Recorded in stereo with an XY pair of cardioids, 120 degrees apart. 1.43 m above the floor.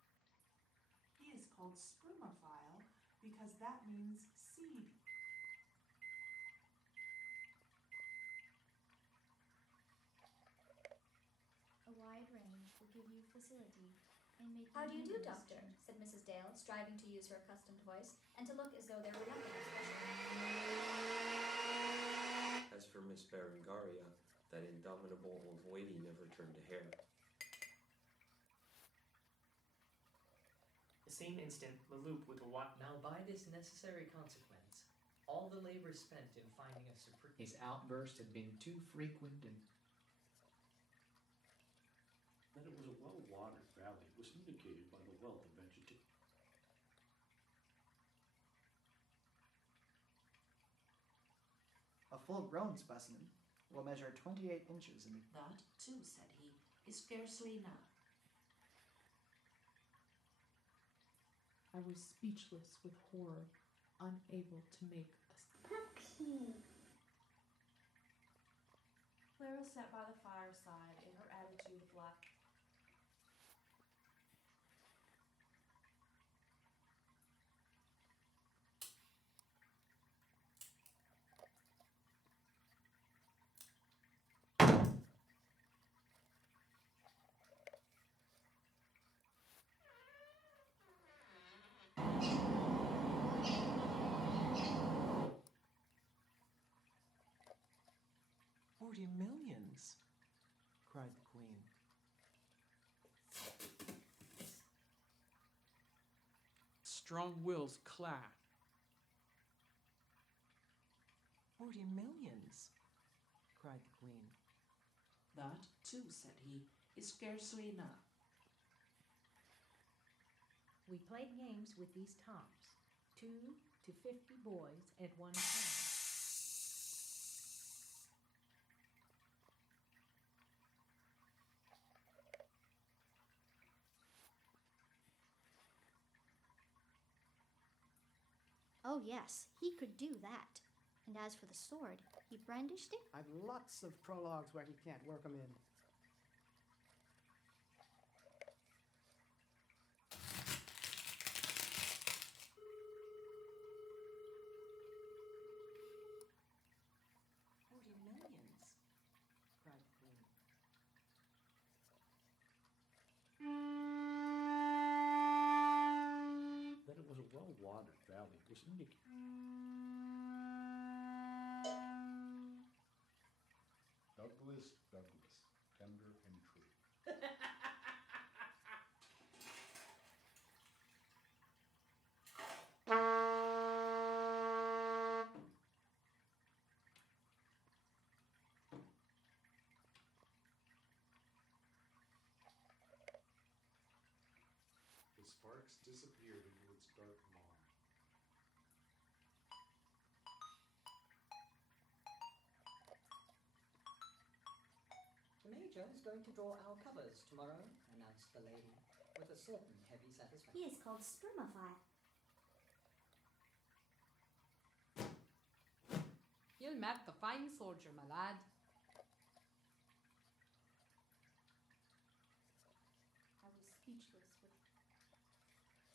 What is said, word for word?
He is called spermophile because that means seed. A wide range will give you facility in making... How do you do, Doctor? Said Missus Dale, striving to use her accustomed voice, and to look as though there were nothing special. As for Miss Berengaria, that indomitable old lady never turned a hair. The same instant, Leloup with a what? Now by this necessary consequence, all the labor spent in finding a supreme... His outbursts had been too frequent and... That it was a well-watered valley was indicated by the wealth of vegetation. A full-grown specimen will measure twenty-eight inches in the... That, too, said he, is scarcely enough. I was speechless with horror, unable to make a... Puppy! Clara sat by the fireside in her attitude of black. Forty millions, cried the Queen. Strong wills clash. Forty millions, cried the Queen. That, too, said he, is scarcely enough. We played games with these tops, two to fifty boys at one time. Oh yes, he could do that. And as for the sword, he brandished it? I've lots of prologues where he can't work them in. Forty millions, cried the Queen. That it was a well-watered valley was indicated. Douglas, Douglas, tender and true. The sparks disappeared into its dark maw. The Major is going to draw our covers tomorrow, announced the lady, with a certain heavy satisfaction. He is called spermophile. You'll make a fine soldier, my lad. I was speechless with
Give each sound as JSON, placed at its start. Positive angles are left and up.
{"t": 1.2, "sound": "a woman speaking", "azimuth_deg": -30, "distance_m": 2.5}
{"t": 5.1, "sound": "a microwave", "azimuth_deg": -50, "distance_m": 0.9}
{"t": 11.9, "sound": "a woman speaking", "azimuth_deg": -55, "distance_m": 2.0}
{"t": 14.7, "sound": "a woman speaking", "azimuth_deg": 70, "distance_m": 2.0}
{"t": 19.0, "sound": "a blender", "azimuth_deg": -35, "distance_m": 1.5}
{"t": 22.7, "sound": "a man speaking", "azimuth_deg": -25, "distance_m": 1.9}
{"t": 27.4, "sound": "a clink", "azimuth_deg": 25, "distance_m": 0.9}
{"t": 31.1, "sound": "a man speaking", "azimuth_deg": -45, "distance_m": 2.0}
{"t": 32.8, "sound": "a man speaking", "azimuth_deg": -70, "distance_m": 2.0}
{"t": 37.4, "sound": "a man speaking", "azimuth_deg": -30, "distance_m": 1.6}
{"t": 42.5, "sound": "a man speaking", "azimuth_deg": -35, "distance_m": 2.0}
{"t": 52.1, "sound": "a man speaking", "azimuth_deg": -50, "distance_m": 1.4}
{"t": 55.3, "sound": "a woman speaking", "azimuth_deg": -30, "distance_m": 2.5}
{"t": 61.7, "sound": "a woman speaking", "azimuth_deg": 45, "distance_m": 1.0}
{"t": 65.5, "sound": "a child speaking", "azimuth_deg": -40, "distance_m": 2.0}
{"t": 69.4, "sound": "a woman speaking", "azimuth_deg": 60, "distance_m": 2.0}
{"t": 72.2, "sound": "a finger snap", "azimuth_deg": -20, "distance_m": 1.4}
{"t": 78.8, "sound": "a crack", "azimuth_deg": -35, "distance_m": 2.5}
{"t": 84.6, "sound": "a door slam", "azimuth_deg": -30, "distance_m": 0.9}
{"t": 89.8, "sound": "a squeak", "azimuth_deg": 65, "distance_m": 2.0}
{"t": 92.0, "sound": "a bird", "azimuth_deg": -35, "distance_m": 2.5}
{"t": 98.8, "sound": "a woman speaking", "azimuth_deg": -35, "distance_m": 0.7}
{"t": 103.0, "sound": "tape being pulled", "azimuth_deg": 10, "distance_m": 1.5}
{"t": 106.8, "sound": "a woman speaking", "azimuth_deg": -5, "distance_m": 0.6}
{"t": 111.6, "sound": "a woman speaking", "azimuth_deg": -60, "distance_m": 0.6}
{"t": 115.3, "sound": "a woman speaking", "azimuth_deg": 25, "distance_m": 1.2}
{"t": 120.9, "sound": "a woman speaking", "azimuth_deg": -35, "distance_m": 1.2}
{"t": 125.3, "sound": "a hiss", "azimuth_deg": 20, "distance_m": 1.2}
{"t": 138.8, "sound": "a woman speaking", "azimuth_deg": -20, "distance_m": 0.6}
{"t": 143.1, "sound": "a man speaking", "azimuth_deg": 20, "distance_m": 0.7}
{"t": 150.1, "sound": "a crack", "azimuth_deg": 60, "distance_m": 0.8}
{"t": 152.6, "sound": "a ringtone", "azimuth_deg": 55, "distance_m": 1.4}
{"t": 157.7, "sound": "a woman speaking", "azimuth_deg": -25, "distance_m": 1.7}
{"t": 163.4, "sound": "a flute", "azimuth_deg": -35, "distance_m": 0.9}
{"t": 166.9, "sound": "a man speaking", "azimuth_deg": 45, "distance_m": 0.6}
{"t": 169.1, "sound": "a flute", "azimuth_deg": 60, "distance_m": 0.6}
{"t": 171.6, "sound": "a cowbell", "azimuth_deg": -35, "distance_m": 2.0}
{"t": 174.2, "sound": "a man speaking", "azimuth_deg": 15, "distance_m": 1.5}
{"t": 177.1, "sound": "laughter", "azimuth_deg": -60, "distance_m": 1.8}
{"t": 179.0, "sound": "cutlery clinking", "azimuth_deg": -25, "distance_m": 2.5}
{"t": 182.9, "sound": "a trumpet", "azimuth_deg": -30, "distance_m": 1.0}
{"t": 185.3, "sound": "a cupboard door", "azimuth_deg": 60, "distance_m": 0.9}
{"t": 195.2, "sound": "a man speaking", "azimuth_deg": -40, "distance_m": 2.5}
{"t": 199.5, "sound": "a ringtone", "azimuth_deg": 35, "distance_m": 1.3}
{"t": 205.4, "sound": "a man speaking", "azimuth_deg": -55, "distance_m": 1.9}
{"t": 210.5, "sound": "a woman speaking", "azimuth_deg": -55, "distance_m": 1.0}
{"t": 215.0, "sound": "a whoosh", "azimuth_deg": 50, "distance_m": 0.8}
{"t": 216.6, "sound": "a woman speaking", "azimuth_deg": -30, "distance_m": 1.1}
{"t": 223.4, "sound": "a woman speaking", "azimuth_deg": -35, "distance_m": 1.9}